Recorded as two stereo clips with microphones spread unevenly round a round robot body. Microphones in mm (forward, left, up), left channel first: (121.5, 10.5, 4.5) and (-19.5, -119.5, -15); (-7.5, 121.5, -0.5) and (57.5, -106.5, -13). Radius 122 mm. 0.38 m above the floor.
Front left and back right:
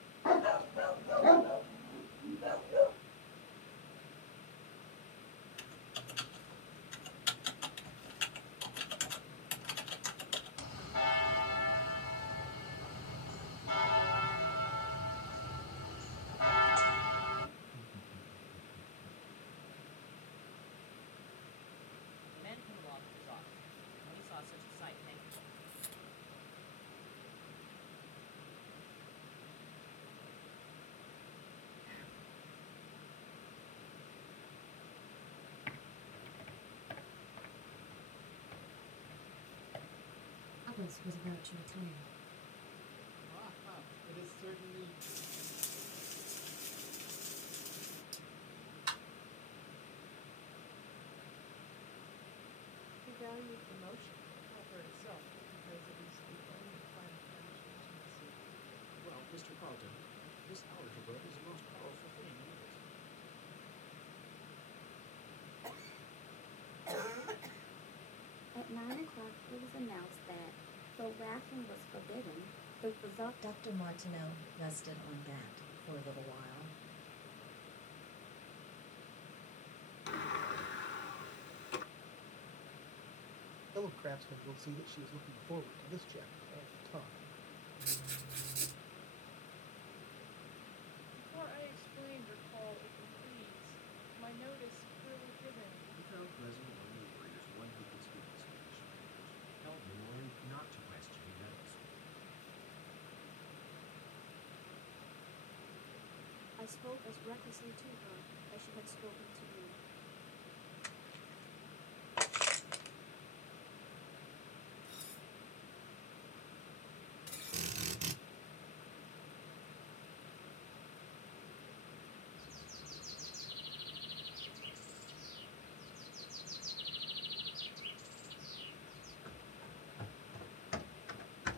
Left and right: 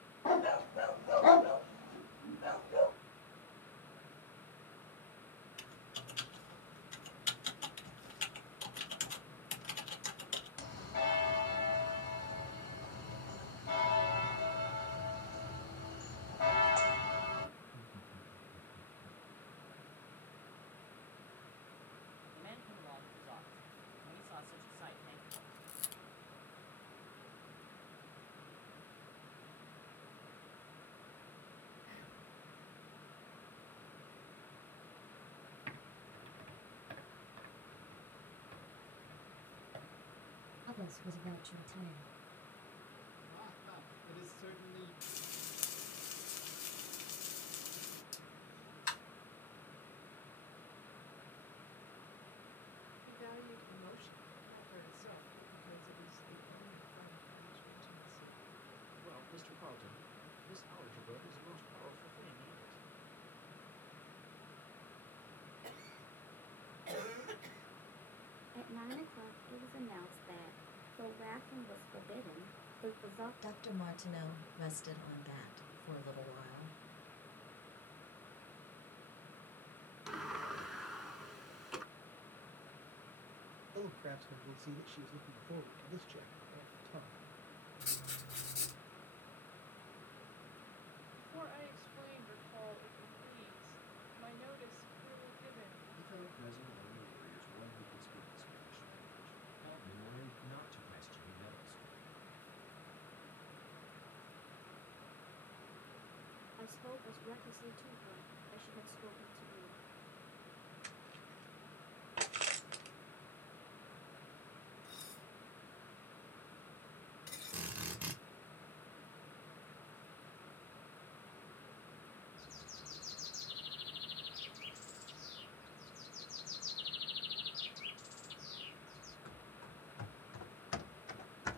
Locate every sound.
0.2 s a dog barking: 40° left, 1.1 m; by 2.9 s 160° left, 1.7 m
5.6 s typing on a keyboard: 45° left, 1.6 m
10.6 s a bell: 60° left, 3 m
17.6 s laughter: 55° left, 1.1 m
22.3 s a man speaking: 5° left, 1.7 m
25.3 s a camera shutter: 125° left, 1.0 m
31.8 s whispering: 65° left, 3 m
35.7 s typing on a keyboard: 15° right, 1.2 m
40.7 s a woman speaking: 135° right, 1.9 m
43.3 s a man speaking: 135° left, 1.2 m
45.0 s frying: 105° left, 1.1 m
48.1 s a pop: 160° left, 1.6 m
53.1 s a woman speaking: 120° left, 1.4 m
59.0 s a man speaking: straight ahead, 1.0 m
65.6 s a cough: 85° right, 1.2 m
68.5 s a woman speaking: 15° right, 0.9 m
73.4 s a woman speaking: 95° left, 1.4 m
80.1 s a sliding door: 15° left, 0.8 m
83.7 s a man speaking: 100° right, 0.9 m
87.8 s writing: 170° left, 1.9 m
91.2 s a woman speaking: 10° left, 1.6 m
96.0 s a man speaking: 75° left, 2.5 m
99.6 s a man speaking: 60° left, 3 m
106.6 s a woman speaking: 140° right, 0.8 m
110.8 s crushing: 35° right, 1.0 m
114.8 s dishes clattering: 65° left, 2.5 m
117.5 s a drill: 150° right, 1.0 m
122.4 s a bird: 120° left, 1.9 m
129.2 s running footsteps: 125° left, 1.4 m; by 131.6 s 25° left, 0.9 m